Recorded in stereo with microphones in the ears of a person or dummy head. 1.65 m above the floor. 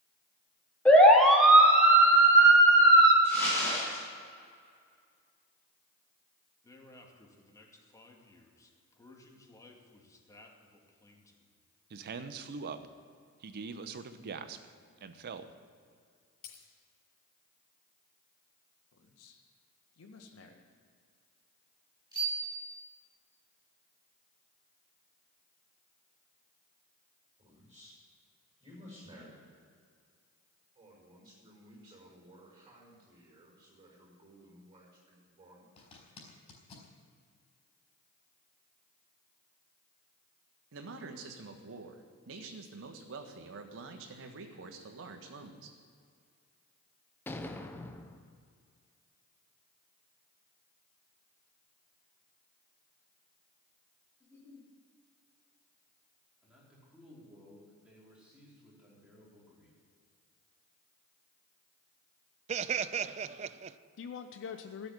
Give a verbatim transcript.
Thereafter, for the next five years, Pershing's life was that of a plainsman. His hands flew up. He gave a sort of gasp and fell. Holmes, you must marry. Holmes, you must marry. All at once, Grim leaps out of the water high into the air so that her golden wax-streaked body. In the modern system of war, nations the most wealthy are obliged to have recourse to large loans. And at the cruel world, they were seized with unbearable grief. Do you want to go to the re-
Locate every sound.
0.8 s a siren: 5° left (ahead or behind), 2.5 m; by 3.1 s 25° right (ahead or behind), 3 m
3.2 s crumpling: 15° left (ahead or behind), 7 m
6.6 s a man speaking: 15° left (ahead or behind), 2.5 m
11.9 s a man speaking: 60° right (ahead or behind), 0.9 m
16.4 s a dropped coin: 45° left (ahead or behind), 6 m
18.9 s a man speaking: 75° left (ahead or behind), 1.7 m
22.1 s a bicycle bell: 20° right (ahead or behind), 7 m
27.4 s a man speaking: 20° right (ahead or behind), 6.5 m
30.8 s a man speaking: 25° right (ahead or behind), 5.5 m
35.8 s a zipper: 30° left (ahead or behind), 4.5 m
40.7 s a man speaking: 65° right (ahead or behind), 1.5 m
47.3 s an explosion: 10° left (ahead or behind), 0.9 m
54.2 s a giggle: 15° left (ahead or behind), 5.5 m
56.4 s a man speaking: 5° right (ahead or behind), 5 m
62.5 s laughter: 35° right (ahead or behind), 0.6 m
64.0 s a man speaking: 70° left (ahead or behind), 0.7 m